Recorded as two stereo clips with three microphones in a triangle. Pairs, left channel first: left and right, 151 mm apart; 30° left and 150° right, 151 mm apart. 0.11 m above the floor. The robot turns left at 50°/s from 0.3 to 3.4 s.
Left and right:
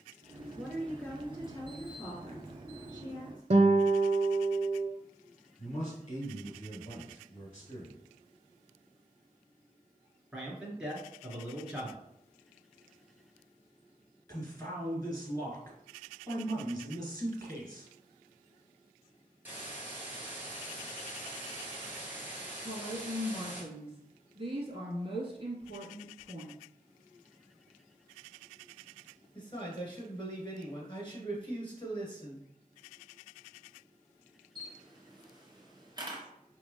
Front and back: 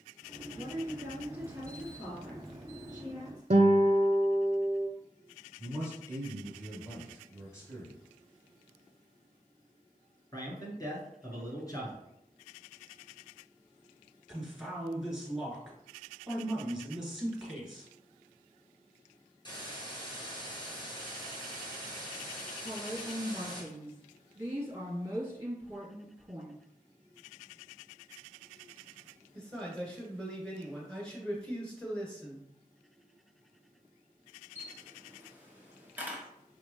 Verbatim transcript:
What are you going to tell your father? She asked. You must aid me with your advice, your experience. Triumphant death of a little child. Confound this lock. My money's in the suitcase. Hollow and markings. These are most important points. Besides, I shouldn't believe anyone. I should refuse to listen.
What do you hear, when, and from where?
0.5 s a woman speaking: 175° right, 1.4 m; by 3.4 s 40° left, 1.4 m
3.5 s a guitar: 120° right, 0.5 m
5.6 s a man speaking: 85° left, 1.5 m
10.3 s a man speaking: 10° right, 1.2 m
14.3 s a man speaking: 125° left, 1.5 m
19.4 s a hiss: 15° right, 1.5 m
22.6 s a woman speaking: 95° right, 1.8 m
29.4 s a man speaking: 110° left, 1.4 m
34.5 s a camera shutter: 85° right, 1.2 m